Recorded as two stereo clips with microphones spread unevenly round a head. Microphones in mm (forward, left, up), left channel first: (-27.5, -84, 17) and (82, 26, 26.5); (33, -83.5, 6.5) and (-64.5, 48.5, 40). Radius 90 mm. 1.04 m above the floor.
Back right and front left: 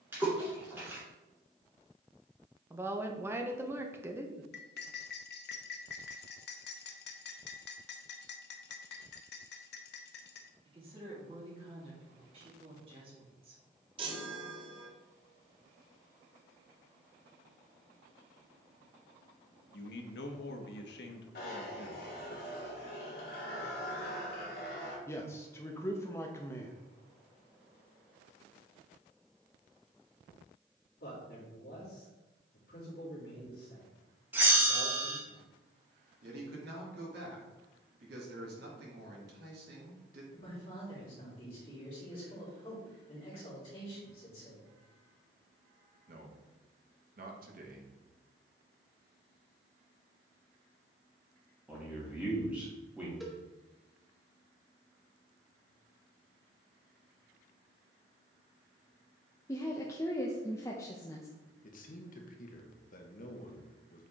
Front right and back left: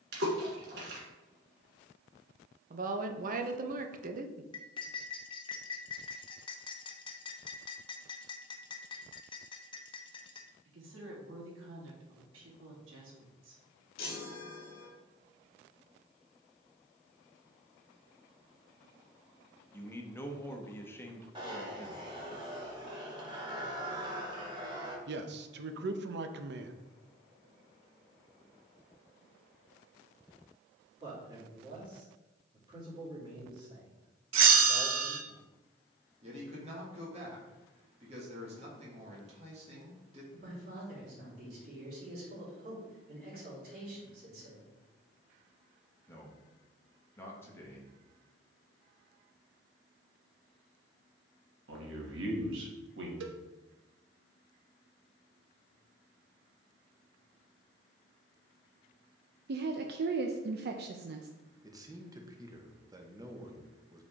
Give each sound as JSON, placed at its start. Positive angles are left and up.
{"t": 0.1, "sound": "a splash", "azimuth_deg": 125, "distance_m": 2.0}
{"t": 2.7, "sound": "a woman speaking", "azimuth_deg": 115, "distance_m": 0.7}
{"t": 4.5, "sound": "cutlery clinking", "azimuth_deg": -115, "distance_m": 0.7}
{"t": 10.7, "sound": "a woman speaking", "azimuth_deg": 105, "distance_m": 2.0}
{"t": 14.0, "sound": "a chime", "azimuth_deg": -10, "distance_m": 1.4}
{"t": 19.7, "sound": "a man speaking", "azimuth_deg": -130, "distance_m": 1.1}
{"t": 21.4, "sound": "a zipper", "azimuth_deg": -170, "distance_m": 1.9}
{"t": 25.1, "sound": "a man speaking", "azimuth_deg": 150, "distance_m": 0.7}
{"t": 31.0, "sound": "a man speaking", "azimuth_deg": -175, "distance_m": 3.0}
{"t": 34.3, "sound": "a bell", "azimuth_deg": 125, "distance_m": 1.0}
{"t": 36.2, "sound": "a man speaking", "azimuth_deg": 70, "distance_m": 2.0}
{"t": 40.3, "sound": "a man speaking", "azimuth_deg": 160, "distance_m": 3.5}
{"t": 46.1, "sound": "a man speaking", "azimuth_deg": 20, "distance_m": 1.5}
{"t": 51.7, "sound": "a man speaking", "azimuth_deg": 130, "distance_m": 2.0}
{"t": 53.2, "sound": "a cowbell", "azimuth_deg": 135, "distance_m": 0.7}
{"t": 59.5, "sound": "a woman speaking", "azimuth_deg": 155, "distance_m": 0.6}
{"t": 61.6, "sound": "a man speaking", "azimuth_deg": -160, "distance_m": 1.2}